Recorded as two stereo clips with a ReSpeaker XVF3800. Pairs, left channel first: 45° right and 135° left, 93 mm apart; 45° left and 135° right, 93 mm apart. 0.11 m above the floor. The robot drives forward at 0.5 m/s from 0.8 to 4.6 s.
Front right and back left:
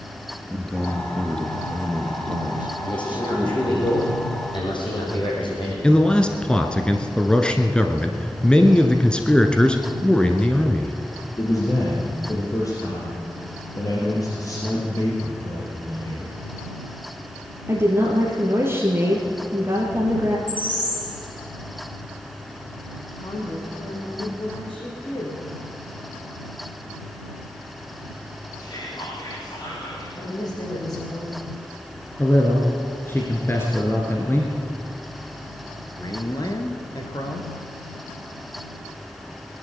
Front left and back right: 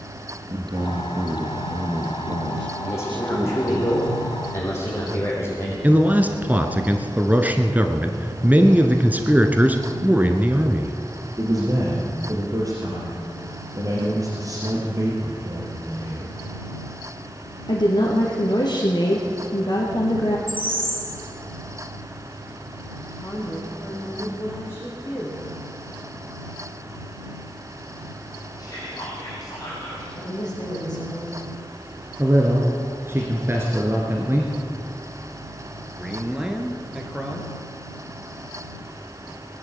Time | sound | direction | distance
0.5 | a man speaking | 130° right | 1.5 m
2.8 | a man speaking | 15° right | 6 m
5.8 | a man speaking | 105° right | 1.1 m
11.4 | a man speaking | 90° right | 3 m
17.7 | a woman speaking | 75° left | 2.5 m
20.5 | a bird | 120° right | 5.5 m
22.9 | a woman speaking | 20° right | 5 m
28.6 | whispering | straight ahead | 5.5 m
30.2 | a man speaking | straight ahead | 6 m
32.2 | a man speaking | 95° right | 1.8 m
36.0 | a man speaking | 55° right | 1.6 m